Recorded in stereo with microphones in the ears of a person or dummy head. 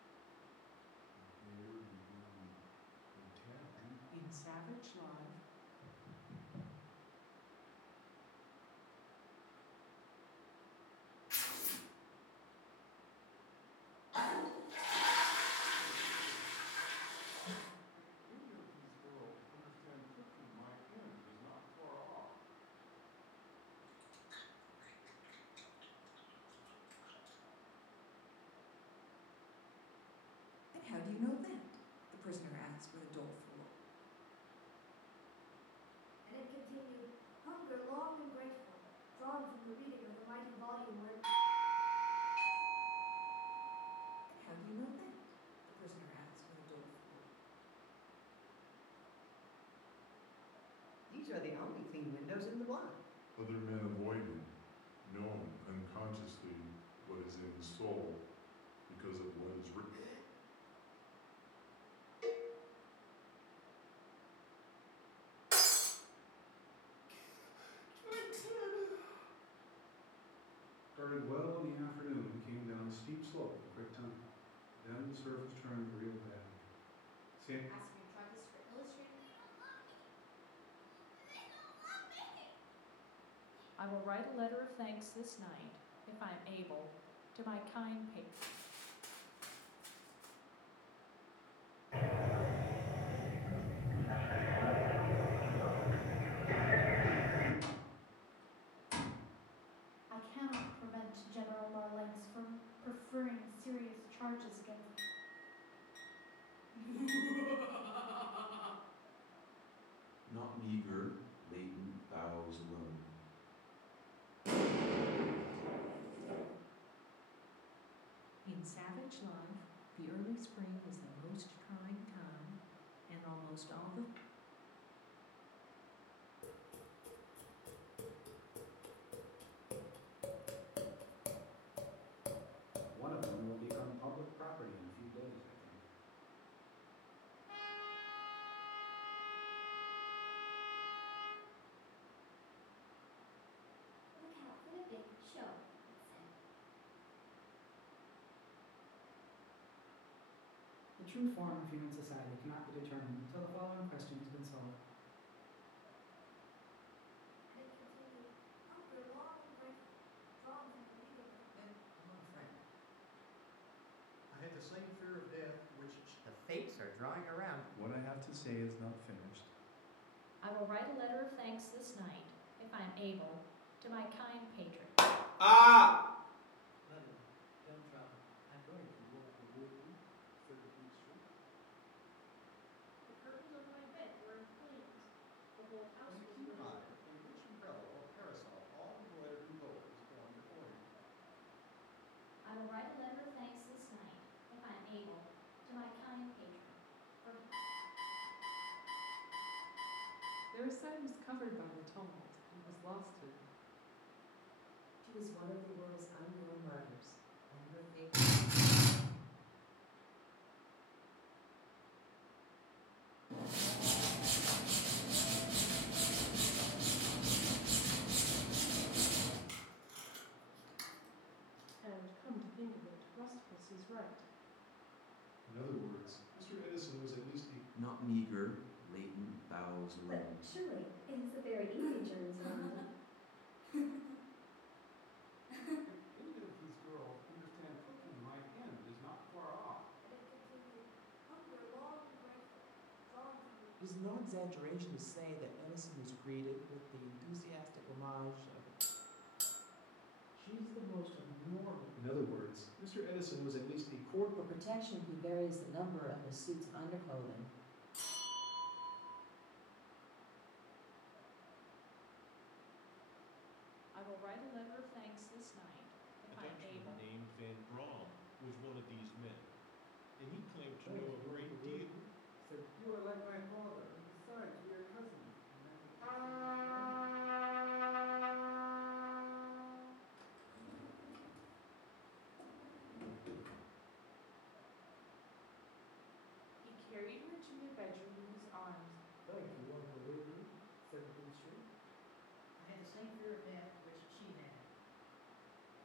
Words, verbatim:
There you intend. In Savage Live, how do you know that? The prisoner asked with a doleful look. And it continued, hunger long and grateful, drawn from the reading of the mighty volume where... And how do you know that? The prisoner asked with a doleful look. These are the only clean windows in the block. Other men avoided, knowing unconsciously what is in the soul because of what is written. Started well in the afternoon, came down a steep slope with a quick time. Then the surface turned real bad. Sam asked me to try this for illustrating. I will write a letter of thanks this night, if I am able, to my kind patron. General Marlanx from preferring serious charges against not meager, latent bows alone. In Savage Life, the early spring is the most trying time, and almost all the One of them will become public property in a few days, I think. Look out for the big show, it said. The true form of human society cannot be determined until the following question has been solved. And it continued, hunger long and grateful, drawn from the legal and my friend. I had the same fear of death which the fates are drawing around. What I have to say is not finished. I will write a letter of thanks this night, if I am able, to my kind patron. Ah! Letter, don't try. I'm going to walk the wood for the beach street. The curtains of my bed were in flames. The whole house was in flames. A rich umbrella or parasol, all embroidered in gold, was born before him. I will write a letter of thanks this night, if I am able, to my kind patron. For their sight was covered by the tumult and was lost to them. She was one of the world's unknown martyrs, and her fate. And come to think of it, Rusticus is right. In other words, Mister Edison was at least a not meager, latent bowels alone. But surely, it is a very easy journey to London. Any of these girls understand cooking my end is not far off. It is no exaggeration to say that Edison was greeted with the enthusiastic homage of she's the most abnormal. In other words, Mister Edison was at least a court for protection who varies the number of his suits of underclothing. I will write a letter of thanks this night, if I am able. A Dutchman named Van Braam was one of these men, and he claimed to know a great deal. Said, you are like my father, and besides, we are cousins. He carried her to the bedroom in his arms. Oh, you want to leave me? seventeenth Street? I had the same fear of death which she had.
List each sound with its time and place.
1.1 s a man speaking: 80° left, 1.6 m; by 4.0 s 10° left (ahead or behind), 0.9 m
4.1 s a woman speaking: 80° left, 0.7 m
5.8 s knocking: 30° left (ahead or behind), 1.0 m
11.3 s tearing paper: 20° left (ahead or behind), 0.6 m
14.1 s a toilet flushing: 35° left (ahead or behind), 0.9 m
17.9 s a man speaking: 85° left, 2 m
23.9 s chewing: 65° left (ahead or behind), 2 m
30.7 s a woman speaking: 55° left (ahead or behind), 0.6 m
36.3 s a woman speaking: 50° left (ahead or behind), 2 m
41.2 s a doorbell: 5° right (ahead or behind), 1.2 m
44.3 s a woman speaking: 45° left (ahead or behind), 0.7 m
51.1 s a man speaking: 45° left (ahead or behind), 0.9 m
53.4 s a man speaking: 80° left, 0.9 m
59.9 s a gasp: 65° left (ahead or behind), 1.9 m
62.2 s a cowbell: centre (ahead or behind), 1.0 m
65.5 s breaking glass: 20° right (ahead or behind), 0.9 m
67.1 s a sneeze: 45° left (ahead or behind), 1.9 m
71.0 s a man speaking: 85° left, 2 m
77.7 s a woman speaking: 70° left (ahead or behind), 1.2 m
79.2 s crying: 65° left (ahead or behind), 0.9 m
83.8 s a woman speaking: 80° left, 0.5 m
88.3 s crumpling: 15° left (ahead or behind), 0.7 m
91.9 s breathing: 20° left (ahead or behind), 1.5 m
97.6 s an alarm clock: 65° left (ahead or behind), 1.4 m
100.1 s a woman speaking: 10° left (ahead or behind), 0.7 m
105.0 s a clink: 40° left (ahead or behind), 1.6 m
106.7 s laughter: 75° left (ahead or behind), 1.7 m
110.3 s a man speaking: 40° left (ahead or behind), 2 m
114.5 s an explosion: 45° right (ahead or behind), 0.6 m
118.5 s a woman speaking: 45° left (ahead or behind), 0.5 m
124.2 s tapping: 55° left (ahead or behind), 0.9 m
126.4 s tapping: 40° left (ahead or behind), 0.5 m
132.9 s a man speaking: 50° left (ahead or behind), 1.8 m
137.5 s a trumpet: 35° left (ahead or behind), 0.6 m
144.2 s a woman speaking: 25° right (ahead or behind), 1.3 m
151.0 s a man speaking: 55° left (ahead or behind), 2.0 m
157.5 s a woman speaking: 85° left, 2.0 m
161.5 s a man speaking: 85° left, 1.6 m
164.3 s a man speaking: 70° left (ahead or behind), 1.2 m
166.2 s a man speaking: 70° right (ahead or behind), 0.5 m
167.8 s a man speaking: 55° left (ahead or behind), 0.6 m
170.4 s a woman speaking: 50° right (ahead or behind), 0.6 m
175.0 s a scream: 30° left (ahead or behind), 0.7 m
176.8 s a man speaking: 70° left (ahead or behind), 2 m
178.7 s a man speaking: 60° left (ahead or behind), 1.1 m
183.1 s a woman speaking: 60° left (ahead or behind), 2 m
186.1 s a man speaking: 20° left (ahead or behind), 0.8 m
192.4 s a woman speaking: 85° left, 1.0 m
197.5 s an alarm clock: 30° left (ahead or behind), 1.2 m
200.5 s a woman speaking: 15° right (ahead or behind), 0.7 m
205.0 s a woman speaking: 35° left (ahead or behind), 1.9 m
208.1 s a drill: 10° right (ahead or behind), 1.0 m
213.3 s a whoosh: 30° right (ahead or behind), 0.9 m
219.5 s tape being pulled: 30° right (ahead or behind), 1.5 m
221.8 s a woman speaking: 40° right (ahead or behind), 1.4 m
225.5 s a man speaking: 40° left (ahead or behind), 1.9 m
227.8 s a man speaking: 75° left (ahead or behind), 0.5 m
230.1 s a woman speaking: 5° right (ahead or behind), 1.1 m
231.8 s laughter: 45° left (ahead or behind), 2.0 m
235.8 s a man speaking: 20° right (ahead or behind), 1.2 m
240.0 s a woman speaking: centre (ahead or behind), 1.1 m
243.8 s a woman speaking: 45° right (ahead or behind), 0.5 m
248.8 s a bell: 5° right (ahead or behind), 1.3 m
250.4 s a woman speaking: 50° left (ahead or behind), 0.9 m
252.0 s a man speaking: 30° left (ahead or behind), 0.6 m
254.4 s a woman speaking: 40° right (ahead or behind), 1.3 m
257.9 s a bell: 50° left (ahead or behind), 1.5 m
263.9 s a woman speaking: centre (ahead or behind), 0.5 m
266.3 s a man speaking: 40° left (ahead or behind), 0.6 m
270.9 s a man speaking: 25° right (ahead or behind), 0.7 m
272.8 s a man speaking: 80° left, 1.3 m
276.0 s a trumpet: 40° left (ahead or behind), 2 m
280.2 s a drawer: 30° left (ahead or behind), 0.7 m
286.6 s a woman speaking: 10° left (ahead or behind), 1.3 m
289.3 s a man speaking: 25° left (ahead or behind), 0.7 m
292.6 s a man speaking: 70° left (ahead or behind), 1.1 m